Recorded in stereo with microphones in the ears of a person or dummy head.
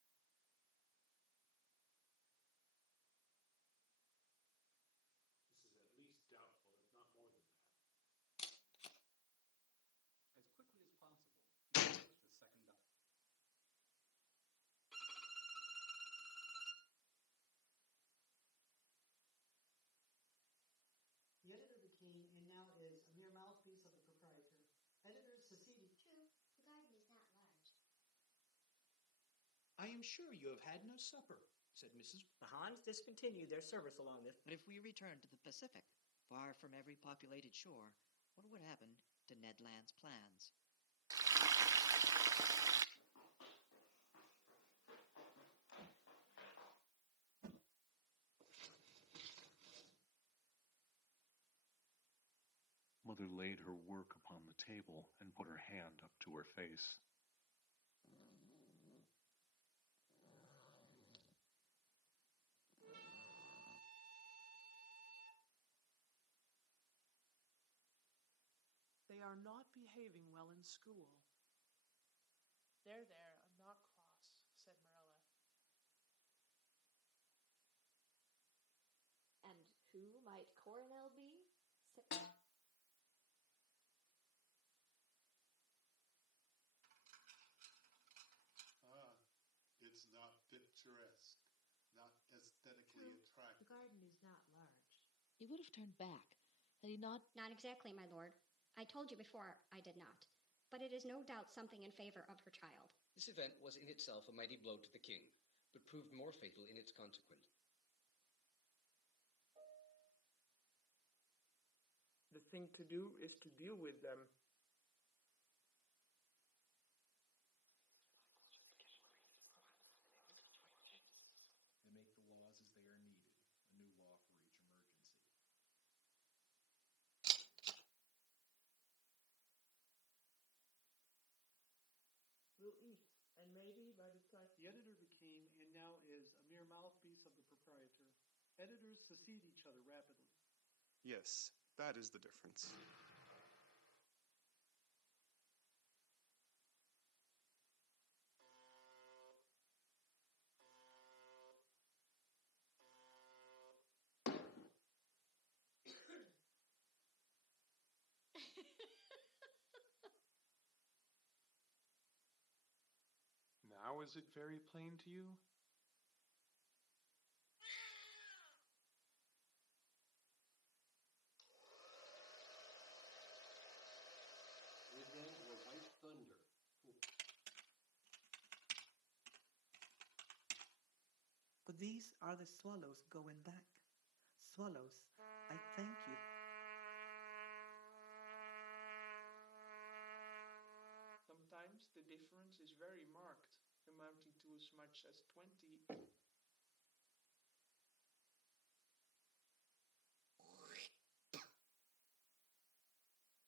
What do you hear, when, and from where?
5.5 s a man speaking: 25° left (ahead or behind), 4.5 m
8.4 s a camera shutter: 30° left (ahead or behind), 1.2 m
10.3 s a man speaking: 80° right, 2.5 m
11.7 s a gunshot: 75° left (ahead or behind), 0.6 m
14.9 s a violin: centre (ahead or behind), 1.6 m
21.4 s a man speaking: 20° left (ahead or behind), 4 m
26.0 s a woman speaking: 25° left (ahead or behind), 9.5 m
29.8 s a man speaking: 45° left (ahead or behind), 1.2 m
32.4 s a man speaking: 65° left (ahead or behind), 1.2 m
34.5 s a man speaking: 45° left (ahead or behind), 0.6 m
41.1 s frying: 20° right (ahead or behind), 0.6 m
43.0 s running footsteps: 75° left (ahead or behind), 10 m; by 46.8 s 65° left (ahead or behind), 8.5 m
45.8 s a whoosh: 50° right (ahead or behind), 3 m
48.4 s scissors: 35° right (ahead or behind), 5.5 m
53.0 s a man speaking: 15° left (ahead or behind), 0.5 m
58.0 s a zipper: 25° left (ahead or behind), 0.9 m
62.8 s a flute: 50° right (ahead or behind), 2.5 m
69.1 s a woman speaking: 75° right (ahead or behind), 0.8 m
72.8 s a woman speaking: 5° right (ahead or behind), 1.8 m
79.4 s a woman speaking: 30° right (ahead or behind), 1.0 m
82.1 s a snare drum: 60° left (ahead or behind), 2.5 m
86.8 s a dropped coin: 45° right (ahead or behind), 3.5 m
88.8 s a man speaking: 25° right (ahead or behind), 3 m
92.9 s a woman speaking: 75° left (ahead or behind), 1.1 m
95.4 s a woman speaking: 35° left (ahead or behind), 0.6 m
97.3 s a woman speaking: 5° right (ahead or behind), 1.1 m
103.2 s a man speaking: 35° left (ahead or behind), 1.3 m
109.5 s a piano: 25° right (ahead or behind), 4 m
112.3 s a woman speaking: 15° left (ahead or behind), 1.1 m
117.7 s whispering: 10° left (ahead or behind), 1.0 m
121.8 s a man speaking: 65° left (ahead or behind), 1.9 m
127.2 s a camera shutter: 25° right (ahead or behind), 1.5 m
132.6 s a woman speaking: 20° left (ahead or behind), 1.8 m
134.6 s a man speaking: 15° left (ahead or behind), 2.0 m
141.0 s a man speaking: 80° right, 0.5 m
142.6 s an explosion: 90° left, 10 m
148.4 s a buzzer: 65° right (ahead or behind), 3 m
154.3 s hammering: 60° left (ahead or behind), 1.3 m
155.8 s a cough: 50° left (ahead or behind), 9 m
158.3 s a giggle: centre (ahead or behind), 1.2 m
163.6 s a man speaking: 5° left (ahead or behind), 1.0 m
167.6 s a baby crying: 30° left (ahead or behind), 4 m
171.4 s a hair dryer: 20° left (ahead or behind), 6 m
174.9 s a man speaking: 5° left (ahead or behind), 6.5 m
177.0 s typing on a keyboard: 45° right (ahead or behind), 1.3 m
181.7 s a man speaking: 50° right (ahead or behind), 1.0 m
185.2 s a trumpet: 45° right (ahead or behind), 1.0 m
191.3 s a woman speaking: centre (ahead or behind), 2.5 m
195.9 s knocking: 10° right (ahead or behind), 2 m
200.4 s throat clearing: 50° right (ahead or behind), 0.9 m